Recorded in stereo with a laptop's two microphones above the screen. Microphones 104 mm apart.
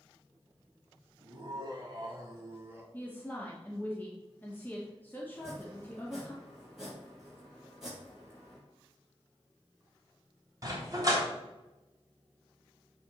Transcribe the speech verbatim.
He is sly and witty, and seeth so sharply that he overcomes.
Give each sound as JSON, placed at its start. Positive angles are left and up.
{"t": 1.2, "sound": "laughter", "side_deg": -45, "distance_m": 1.9}
{"t": 2.9, "sound": "a woman speaking", "side_deg": 20, "distance_m": 1.4}
{"t": 5.3, "sound": "chopping", "side_deg": -5, "distance_m": 4.0}
{"t": 10.6, "sound": "a dog barking", "side_deg": -35, "distance_m": 3.0}